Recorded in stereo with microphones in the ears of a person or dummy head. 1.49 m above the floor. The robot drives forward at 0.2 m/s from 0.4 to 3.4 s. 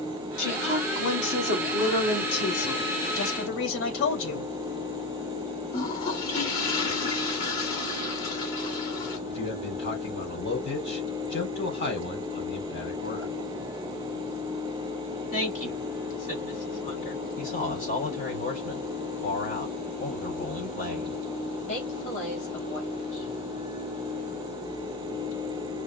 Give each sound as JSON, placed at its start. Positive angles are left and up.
{"t": 0.4, "sound": "a woman speaking", "side_deg": 80, "distance_m": 3.5}
{"t": 3.1, "sound": "a man speaking", "side_deg": 70, "distance_m": 1.4}
{"t": 5.7, "sound": "a toilet flushing", "side_deg": 40, "distance_m": 1.9}
{"t": 9.3, "sound": "a man speaking", "side_deg": 75, "distance_m": 4.0}
{"t": 15.3, "sound": "a woman speaking", "side_deg": 40, "distance_m": 2.5}
{"t": 17.4, "sound": "a man speaking", "side_deg": 60, "distance_m": 4.0}
{"t": 21.7, "sound": "a woman speaking", "side_deg": 65, "distance_m": 1.8}